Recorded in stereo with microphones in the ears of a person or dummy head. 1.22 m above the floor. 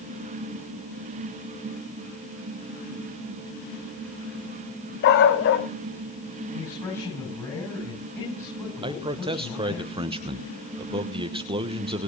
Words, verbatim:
I protest, cried the Frenchman, above the explosions of his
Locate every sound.
5.0 s a dog barking: 50° left (ahead or behind), 2.5 m
6.5 s a man speaking: 15° left (ahead or behind), 9.5 m
8.8 s a man speaking: 25° right (ahead or behind), 1.2 m